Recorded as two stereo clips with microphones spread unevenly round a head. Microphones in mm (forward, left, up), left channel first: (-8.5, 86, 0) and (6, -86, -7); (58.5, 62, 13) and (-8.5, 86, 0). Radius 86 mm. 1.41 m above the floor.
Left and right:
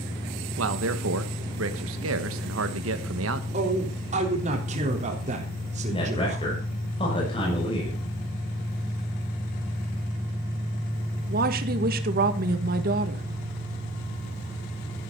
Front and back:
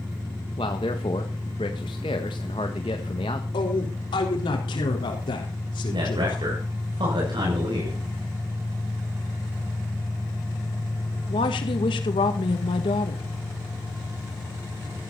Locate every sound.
0.6 s a man speaking: 75° right, 1.5 m
3.5 s a man speaking: 35° right, 4 m
5.9 s a man speaking: 155° left, 6.5 m
11.3 s a woman speaking: 45° right, 2 m